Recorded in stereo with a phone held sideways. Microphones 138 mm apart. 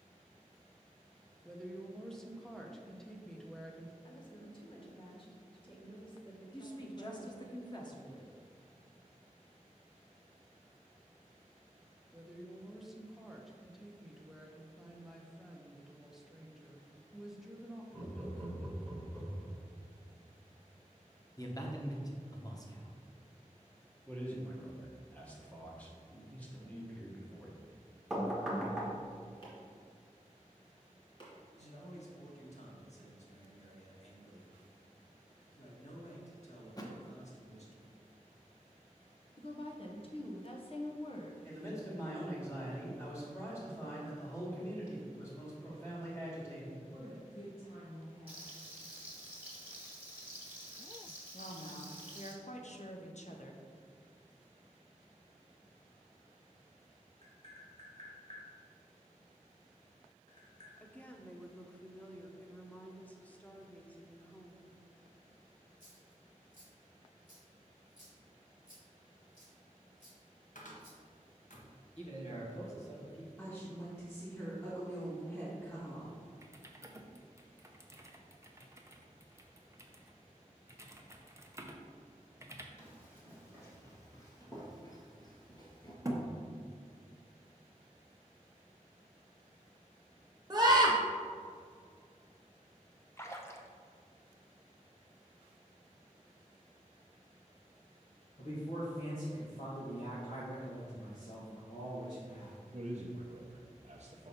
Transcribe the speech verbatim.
Whether your horse and cart can take me to where I can... I was given too much badge to take notice of the... You speak just as the confessor would. Whether your horse and cart can take me to where I can find my friend, the tall stranger, who has driven off... The abandonment of Moscow. What is it, my brother? Asked the fox. He instantly appeared before him. You should always hold your tongue, said Mister Maria angrily. You have no right to tell what your constable's doing. You go by them, too, without saying a word. In the midst of my own anxiety, I was surprised to find that the whole community was most profoundly agitated. What a good time we had. Well, now, we are quite sure of each other. Again, they would look familiar and remind us of stargazing at home. Even in our closest other people. I should like to see her ugly old head cut off. Before Fancy could fatherly act, I read it to myself and all was bad. What is it, my brother? Asked the father.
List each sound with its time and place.
1.4 s a woman speaking: 5° left (ahead or behind), 0.9 m
4.0 s a woman speaking: 40° left (ahead or behind), 1.5 m
6.5 s a woman speaking: 30° left (ahead or behind), 1.0 m
12.1 s a woman speaking: centre (ahead or behind), 0.9 m
17.9 s laughter: 10° left (ahead or behind), 1.9 m
21.4 s a man speaking: 25° left (ahead or behind), 0.9 m
24.1 s a man speaking: 10° left (ahead or behind), 1.3 m
28.1 s knocking: 5° right (ahead or behind), 1.2 m
29.4 s chopping: 35° left (ahead or behind), 2 m
31.6 s a man speaking: 55° left (ahead or behind), 1.6 m
36.8 s a thud: 25° left (ahead or behind), 0.8 m
39.4 s a woman speaking: 40° left (ahead or behind), 0.7 m
41.4 s a man speaking: 20° left (ahead or behind), 2.5 m
46.9 s a woman speaking: 50° left (ahead or behind), 1.2 m
48.3 s frying: 15° right (ahead or behind), 1.5 m
51.3 s a woman speaking: 55° left (ahead or behind), 0.8 m
57.2 s tapping: 50° left (ahead or behind), 2 m
60.8 s a woman speaking: 10° left (ahead or behind), 0.8 m
65.8 s a dropped coin: 65° left (ahead or behind), 2.0 m
70.5 s a cupboard door: 70° left (ahead or behind), 1.1 m
72.0 s a man speaking: 50° left (ahead or behind), 1.5 m
73.4 s a woman speaking: 10° left (ahead or behind), 2.5 m
76.4 s typing on a keyboard: 20° right (ahead or behind), 0.6 m
82.8 s running footsteps: 15° left (ahead or behind), 2.5 m; by 86.0 s 35° left (ahead or behind), 1.5 m
86.0 s a thud: 25° right (ahead or behind), 0.8 m
90.5 s a scream: 30° right (ahead or behind), 0.8 m
93.2 s a splash: 20° left (ahead or behind), 0.6 m
98.4 s a man speaking: 65° left (ahead or behind), 1.5 m
102.7 s a man speaking: 55° right (ahead or behind), 0.6 m